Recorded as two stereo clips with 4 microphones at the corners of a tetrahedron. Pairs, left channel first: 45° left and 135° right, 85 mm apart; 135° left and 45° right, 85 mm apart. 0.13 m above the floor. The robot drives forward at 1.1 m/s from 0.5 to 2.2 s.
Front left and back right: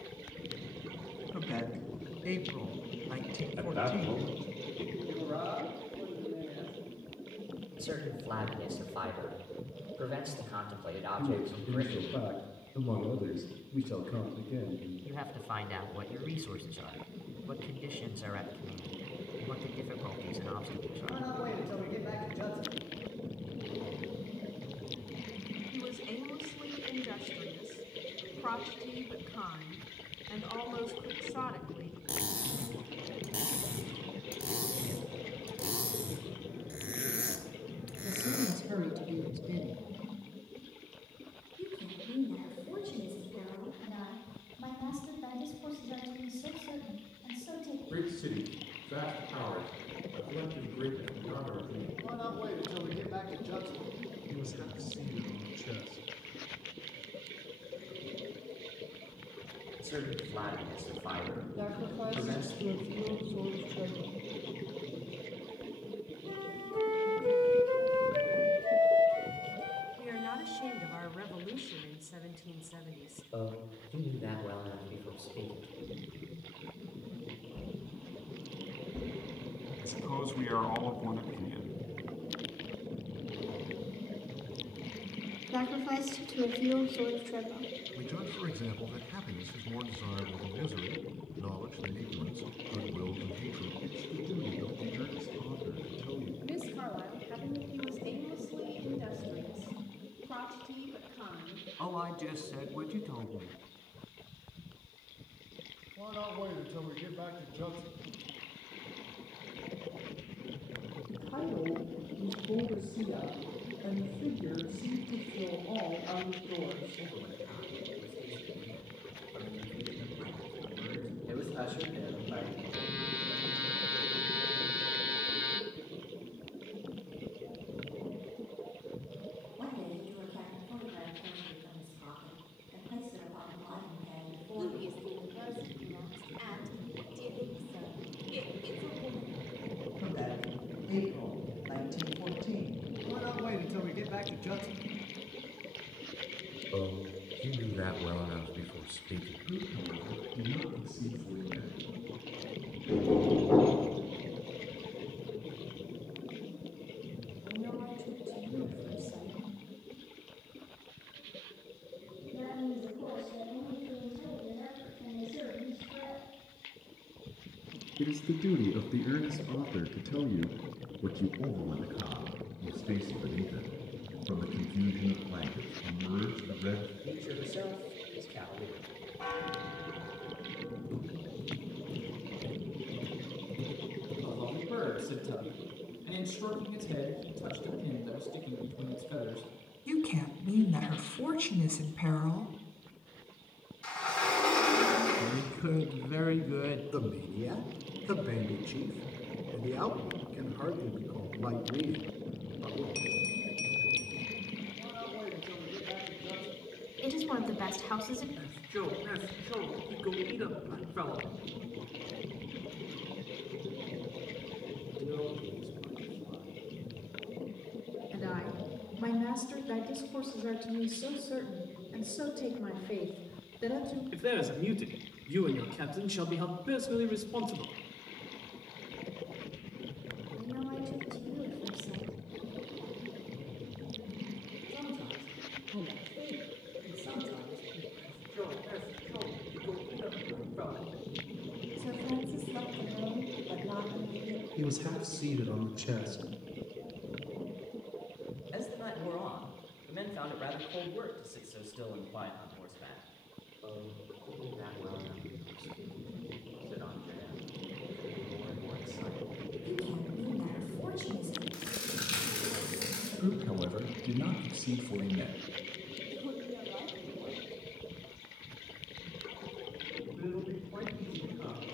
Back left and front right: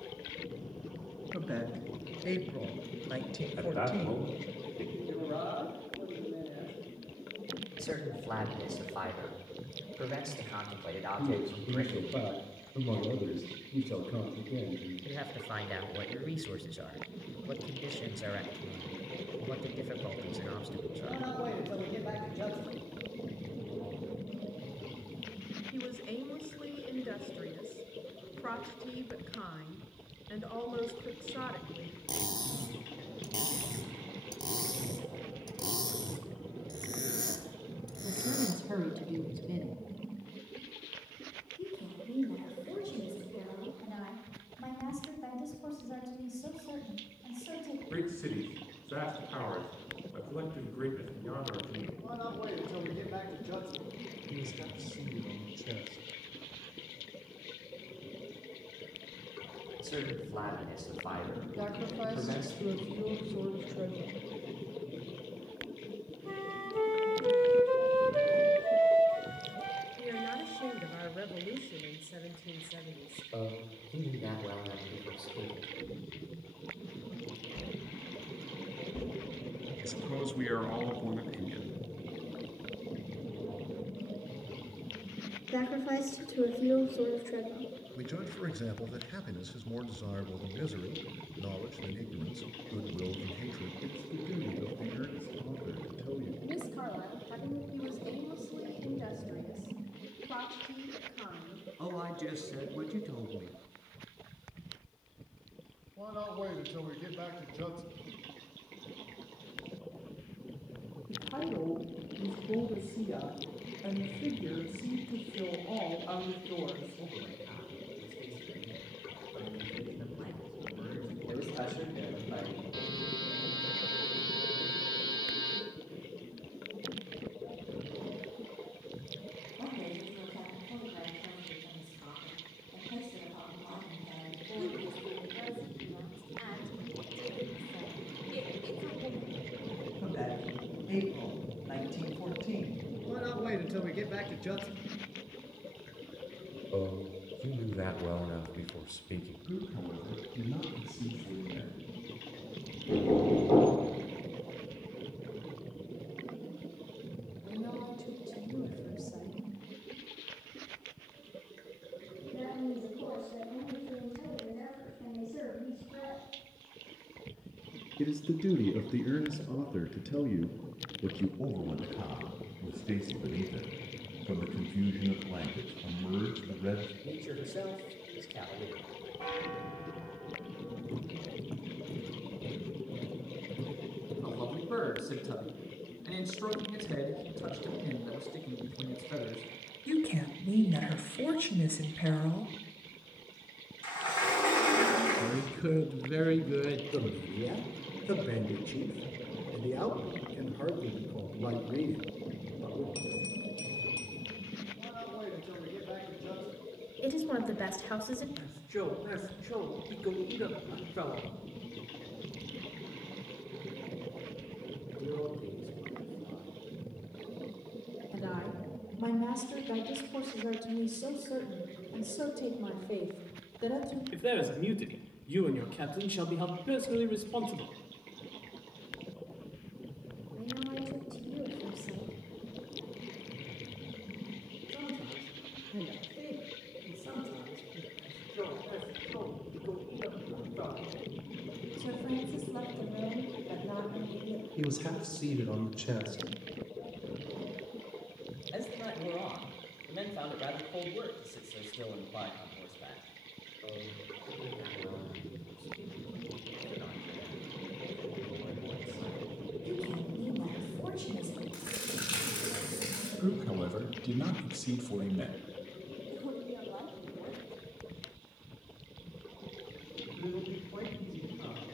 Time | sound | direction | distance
1.3 | a woman speaking | 25° right | 1.3 m
3.6 | a man speaking | straight behind | 4.5 m
4.9 | a woman speaking | straight behind | 7.5 m
7.8 | a man speaking | 145° right | 4.5 m
11.2 | a man speaking | 105° left | 2.5 m
15.1 | a man speaking | 140° right | 1.1 m
21.1 | a man speaking | 95° left | 3 m
25.7 | a woman speaking | 100° left | 1.0 m
32.1 | cutlery clinking | 155° left | 1.4 m
38.0 | a woman speaking | 115° right | 2.5 m
41.6 | a woman speaking | 105° left | 2.5 m
43.8 | a woman speaking | 95° left | 8 m
47.9 | a man speaking | 80° left | 6.5 m
52.0 | a man speaking | 130° left | 5 m
54.3 | a man speaking | 120° left | 2.5 m
59.8 | a man speaking | 170° left | 6 m
61.6 | a woman speaking | 130° right | 3.5 m
66.2 | a flute | 130° right | 1.4 m
70.0 | a woman speaking | 135° left | 1.2 m
73.3 | a man speaking | 110° left | 4 m
75.8 | a whoosh | 170° right | 8 m
79.8 | a man speaking | 55° left | 1.1 m
85.5 | a woman speaking | 130° left | 1.3 m
88.0 | a man speaking | 145° right | 1.0 m
93.8 | a man speaking | 115° left | 1.2 m
96.4 | a woman speaking | 150° left | 2.5 m
97.7 | a woman speaking | straight behind | 4 m
101.8 | a man speaking | 105° right | 1.5 m
106.0 | a man speaking | 130° right | 4 m
111.1 | a woman speaking | 70° left | 8.5 m
117.0 | a man speaking | 110° left | 5.5 m
121.3 | a man speaking | 155° left | 6.5 m
122.7 | a buzzer | 150° left | 1.3 m
129.6 | a woman speaking | 165° left | 6.5 m
134.6 | a woman speaking | 155° right | 4 m
140.0 | a woman speaking | 90° left | 8 m
143.1 | a man speaking | 45° left | 1.5 m
146.7 | a man speaking | 100° left | 1.6 m
149.4 | a man speaking | 90° left | 3 m
152.9 | knocking | 125° left | 2.5 m
157.4 | a woman speaking | 170° left | 5 m
162.3 | a woman speaking | 85° left | 8.5 m
168.0 | a man speaking | 65° left | 1.7 m
171.4 | a man speaking | 120° right | 2 m
177.0 | a man speaking | straight behind | 4.5 m
179.2 | a bell | 135° left | 5.5 m
180.8 | tapping | 155° left | 3 m
184.2 | a man speaking | 80° left | 3.5 m
189.9 | a woman speaking | 95° left | 1.2 m
193.8 | a sliding door | 120° left | 4 m
195.2 | a woman speaking | 50° left | 1.1 m
196.9 | a man speaking | 175° right | 1.7 m
202.9 | a bell | 125° left | 2.5 m
204.8 | a man speaking | 150° left | 3.5 m
207.0 | a woman speaking | 100° left | 1.2 m
208.4 | a man speaking | 160° left | 2.5 m
214.9 | a man speaking | 160° right | 4 m
218.1 | a woman speaking | 115° left | 3 m
224.1 | a man speaking | 165° right | 2 m
230.4 | a woman speaking | 140° right | 2 m
234.7 | a man speaking | 110° right | 4 m
238.0 | a man speaking | 160° left | 9 m
241.8 | a woman speaking | 165° left | 4.5 m
244.6 | a man speaking | 150° right | 3 m
248.5 | a man speaking | 100° left | 3 m
253.6 | a man speaking | 170° right | 6.5 m
259.6 | a woman speaking | 105° left | 7.5 m
261.5 | a crack | 120° left | 8.5 m
263.2 | a man speaking | 130° right | 2.5 m
266.1 | a woman speaking | 170° right | 7.5 m
270.1 | a man speaking | 165° left | 8.5 m